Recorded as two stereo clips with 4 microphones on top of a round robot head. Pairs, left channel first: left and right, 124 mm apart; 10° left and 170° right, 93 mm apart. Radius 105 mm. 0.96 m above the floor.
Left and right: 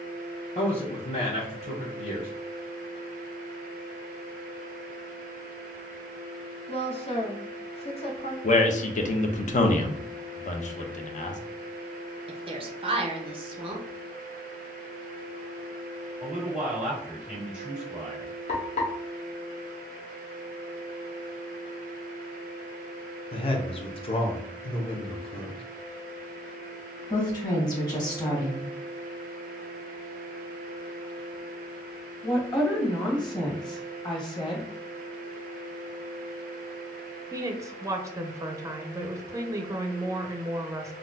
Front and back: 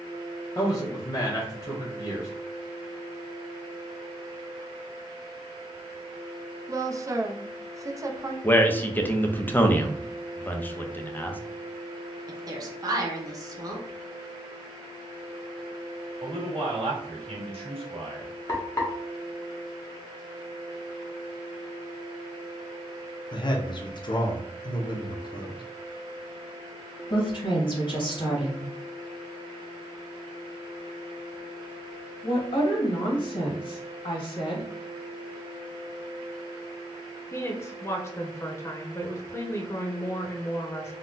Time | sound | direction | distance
0.6 | a man speaking | 60° left | 1.1 m
6.7 | a woman speaking | 135° left | 0.7 m
8.4 | a man speaking | 80° left | 0.7 m
12.3 | a woman speaking | 125° right | 0.9 m
16.2 | a man speaking | 170° right | 1.7 m
18.5 | frying | 65° left | 0.9 m
23.3 | a man speaking | 45° left | 0.8 m
27.1 | a woman speaking | 35° left | 1.8 m
32.2 | a woman speaking | 40° left | 1.7 m
37.3 | a woman speaking | 35° right | 0.6 m